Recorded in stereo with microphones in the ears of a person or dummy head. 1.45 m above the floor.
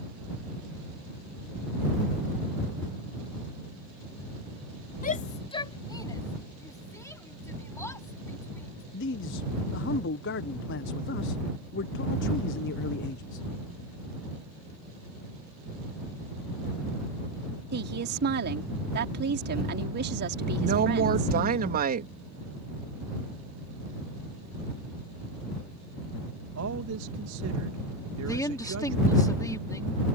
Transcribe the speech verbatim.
Mister Penis, you seem to be lost between... These humble garden plants with us were tall trees in the early ages. See, he is smiling. That pleased him, and he wishes us to be his no friends. No more dynamite. All this considered, the indistinctness of the evening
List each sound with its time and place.
5.0 s a shout: 40° left (ahead or behind); by 8.8 s 10° left (ahead or behind)
8.9 s a man speaking: 55° left (ahead or behind)
17.7 s a woman speaking: 60° right (ahead or behind)
20.6 s a woman speaking: 50° right (ahead or behind)
26.6 s a man speaking: 75° right (ahead or behind)
28.2 s a man speaking: 15° left (ahead or behind)